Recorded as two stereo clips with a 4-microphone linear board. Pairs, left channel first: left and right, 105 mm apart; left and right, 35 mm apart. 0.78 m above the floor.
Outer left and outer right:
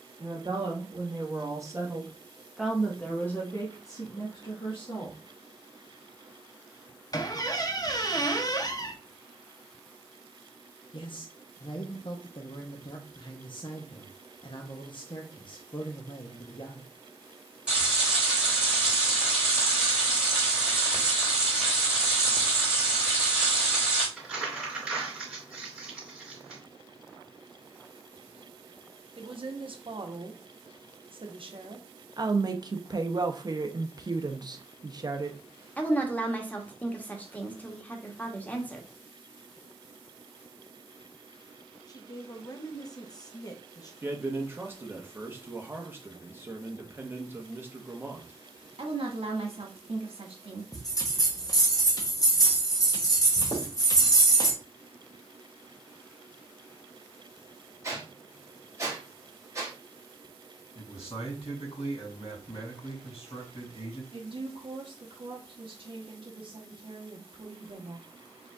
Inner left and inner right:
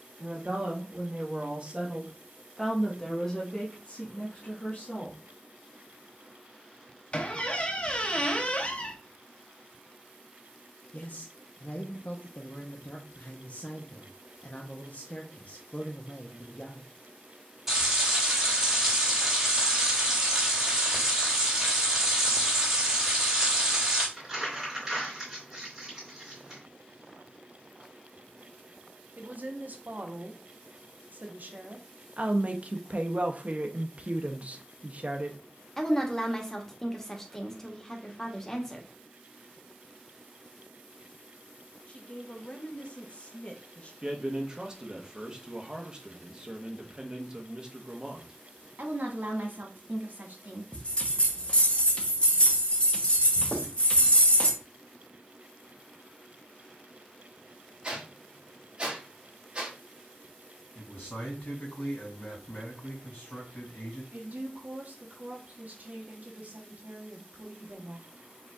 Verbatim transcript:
Arabella, when they were all settled, found that there was a vacant seat next to her soul. Yes, and I even felt that they were in the dark behind the side door and on the little staircase, floating away into the yard. It was in this bottle, said the sheriff. I'll make you pay well for your impudence, he shouted. I will not allow myself to think of such things till we have your father's answer. She gave a reminiscent sniff. She had been entrusted at first to a harvester concern independent of Mister Gramont. I will not allow myself to think of such things. Scientifically and mathematically constructed agent. In due course, the corpse was chained into the cemetery of Polyvena.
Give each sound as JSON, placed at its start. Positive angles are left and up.
{"t": 0.2, "sound": "a woman speaking", "side_deg": -50, "distance_m": 1.7}
{"t": 7.1, "sound": "a squeak", "side_deg": 35, "distance_m": 0.6}
{"t": 10.9, "sound": "a man speaking", "side_deg": 50, "distance_m": 0.7}
{"t": 17.7, "sound": "frying", "side_deg": -10, "distance_m": 3.0}
{"t": 24.2, "sound": "crumpling", "side_deg": -10, "distance_m": 3.0}
{"t": 29.2, "sound": "a woman speaking", "side_deg": -55, "distance_m": 0.9}
{"t": 32.2, "sound": "a woman speaking", "side_deg": -40, "distance_m": 0.6}
{"t": 35.8, "sound": "a woman speaking", "side_deg": 15, "distance_m": 1.0}
{"t": 41.9, "sound": "a woman speaking", "side_deg": 40, "distance_m": 0.9}
{"t": 44.0, "sound": "a man speaking", "side_deg": -20, "distance_m": 1.0}
{"t": 48.8, "sound": "a woman speaking", "side_deg": -65, "distance_m": 1.4}
{"t": 50.7, "sound": "a bell", "side_deg": 35, "distance_m": 0.9}
{"t": 53.5, "sound": "writing", "side_deg": 65, "distance_m": 1.9}
{"t": 57.8, "sound": "a whoosh", "side_deg": -30, "distance_m": 1.9}
{"t": 60.8, "sound": "a man speaking", "side_deg": 75, "distance_m": 3.0}
{"t": 64.1, "sound": "a woman speaking", "side_deg": -55, "distance_m": 1.0}